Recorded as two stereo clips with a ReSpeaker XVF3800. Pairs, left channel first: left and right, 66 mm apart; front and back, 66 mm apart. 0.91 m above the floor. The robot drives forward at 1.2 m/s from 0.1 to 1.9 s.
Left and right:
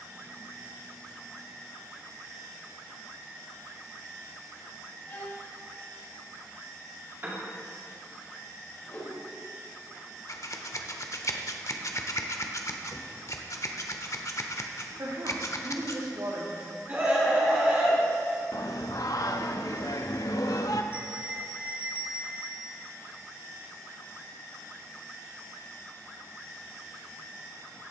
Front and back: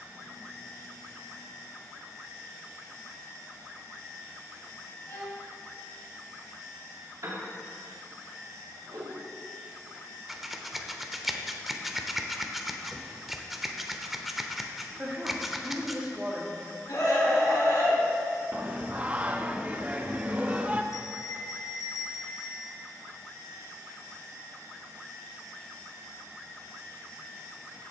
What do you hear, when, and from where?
5.1 s a violin: 40° left, 4 m
7.2 s a piano: 145° right, 2.5 m
8.9 s a whoosh: 145° left, 2.5 m
10.3 s scissors: 95° left, 0.8 m
15.0 s a woman speaking: 100° right, 2 m
16.9 s a scream: 25° right, 2.5 m
18.5 s singing: 115° left, 0.6 m
20.9 s a bell: 25° right, 1.9 m